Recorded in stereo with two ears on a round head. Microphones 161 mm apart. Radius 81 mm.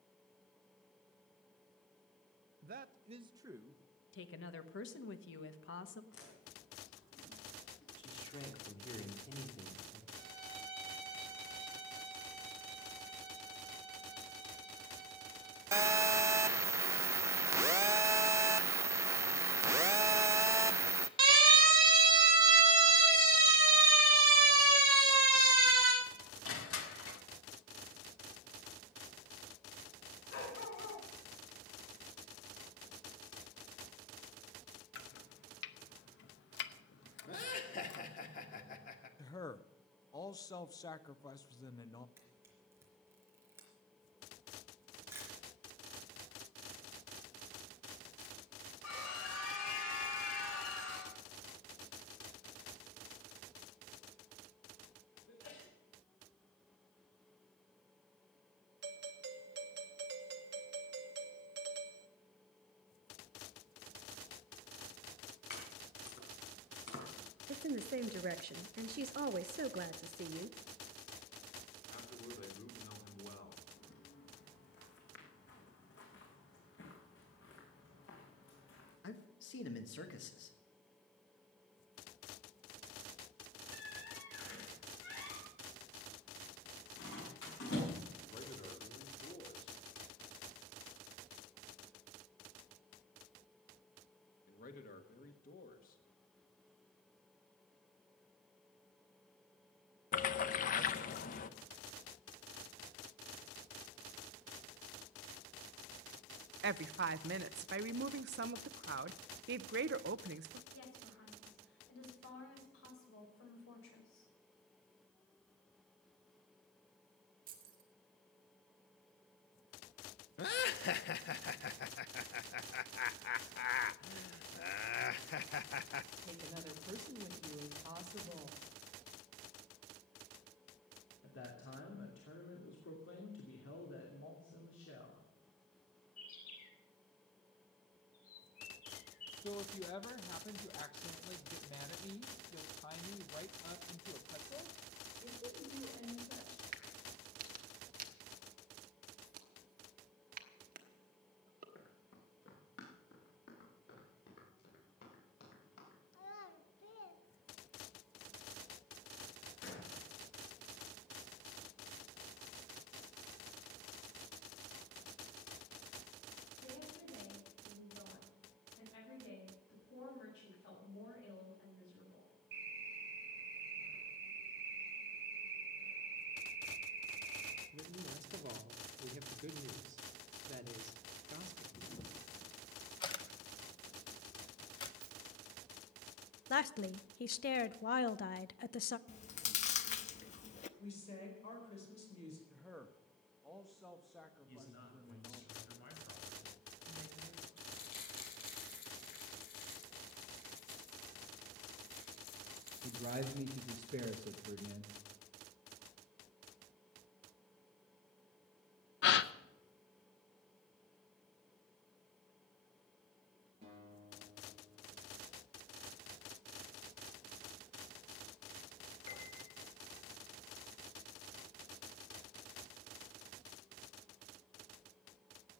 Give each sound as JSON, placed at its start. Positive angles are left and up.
{"t": 2.6, "sound": "a man speaking", "side_deg": -55, "distance_m": 0.5}
{"t": 4.1, "sound": "a woman speaking", "side_deg": 70, "distance_m": 1.2}
{"t": 6.1, "sound": "chewing", "side_deg": 80, "distance_m": 4.5}
{"t": 8.0, "sound": "a man speaking", "side_deg": 25, "distance_m": 2.0}
{"t": 10.1, "sound": "a violin", "side_deg": -30, "distance_m": 5.5}
{"t": 15.7, "sound": "a phone buzzing", "side_deg": -15, "distance_m": 0.5}
{"t": 21.2, "sound": "a siren", "side_deg": -25, "distance_m": 3.0}
{"t": 26.4, "sound": "crushing", "side_deg": 85, "distance_m": 2.0}
{"t": 30.3, "sound": "a dog barking", "side_deg": 65, "distance_m": 4.5}
{"t": 35.0, "sound": "chopping", "side_deg": 65, "distance_m": 0.8}
{"t": 37.3, "sound": "laughter", "side_deg": 45, "distance_m": 2.5}
{"t": 39.2, "sound": "a man speaking", "side_deg": 20, "distance_m": 0.6}
{"t": 42.2, "sound": "a camera shutter", "side_deg": -15, "distance_m": 3.5}
{"t": 48.8, "sound": "a scream", "side_deg": 85, "distance_m": 7.5}
{"t": 55.3, "sound": "a sneeze", "side_deg": 80, "distance_m": 4.0}
{"t": 58.8, "sound": "a doorbell", "side_deg": -65, "distance_m": 1.3}
{"t": 65.5, "sound": "chopping", "side_deg": 60, "distance_m": 4.0}
{"t": 67.5, "sound": "a woman speaking", "side_deg": -50, "distance_m": 0.5}
{"t": 71.9, "sound": "a man speaking", "side_deg": 45, "distance_m": 3.0}
{"t": 73.8, "sound": "footsteps", "side_deg": 60, "distance_m": 3.5}
{"t": 79.0, "sound": "a man speaking", "side_deg": 70, "distance_m": 1.5}
{"t": 83.7, "sound": "a squeak", "side_deg": 85, "distance_m": 9.0}
{"t": 88.2, "sound": "a man speaking", "side_deg": 35, "distance_m": 2.0}
{"t": 94.5, "sound": "a man speaking", "side_deg": 50, "distance_m": 1.6}
{"t": 100.1, "sound": "a splash", "side_deg": 45, "distance_m": 0.9}
{"t": 106.6, "sound": "a woman speaking", "side_deg": -65, "distance_m": 0.6}
{"t": 110.7, "sound": "a woman speaking", "side_deg": 80, "distance_m": 6.5}
{"t": 117.5, "sound": "keys jangling", "side_deg": -50, "distance_m": 2.0}
{"t": 120.4, "sound": "laughter", "side_deg": 60, "distance_m": 0.5}
{"t": 126.2, "sound": "a woman speaking", "side_deg": -20, "distance_m": 1.9}
{"t": 131.2, "sound": "a man speaking", "side_deg": 75, "distance_m": 3.0}
{"t": 136.2, "sound": "a bird", "side_deg": 50, "distance_m": 8.0}
{"t": 139.4, "sound": "a woman speaking", "side_deg": 30, "distance_m": 1.0}
{"t": 145.2, "sound": "a woman speaking", "side_deg": -20, "distance_m": 4.0}
{"t": 146.7, "sound": "a crack", "side_deg": -50, "distance_m": 1.2}
{"t": 151.8, "sound": "running footsteps", "side_deg": 75, "distance_m": 4.5}
{"t": 156.1, "sound": "a child speaking", "side_deg": 75, "distance_m": 1.8}
{"t": 159.6, "sound": "a gunshot", "side_deg": 75, "distance_m": 5.0}
{"t": 166.6, "sound": "a woman speaking", "side_deg": 70, "distance_m": 8.0}
{"t": 172.5, "sound": "an alarm", "side_deg": -60, "distance_m": 6.5}
{"t": 177.7, "sound": "a man speaking", "side_deg": -40, "distance_m": 1.1}
{"t": 181.7, "sound": "a camera shutter", "side_deg": 25, "distance_m": 0.8}
{"t": 185.0, "sound": "a rattle", "side_deg": -40, "distance_m": 2.5}
{"t": 186.5, "sound": "a woman speaking", "side_deg": 50, "distance_m": 0.5}
{"t": 189.1, "sound": "chewing", "side_deg": 40, "distance_m": 0.6}
{"t": 190.8, "sound": "a woman speaking", "side_deg": 35, "distance_m": 4.5}
{"t": 192.5, "sound": "a man speaking", "side_deg": 0, "distance_m": 1.0}
{"t": 194.5, "sound": "a man speaking", "side_deg": 55, "distance_m": 5.5}
{"t": 197.6, "sound": "crumpling", "side_deg": 50, "distance_m": 4.5}
{"t": 202.8, "sound": "a man speaking", "side_deg": -45, "distance_m": 1.0}
{"t": 209.0, "sound": "a gasp", "side_deg": 65, "distance_m": 0.8}
{"t": 213.6, "sound": "a guitar", "side_deg": -35, "distance_m": 6.0}
{"t": 219.1, "sound": "a piano", "side_deg": 40, "distance_m": 3.5}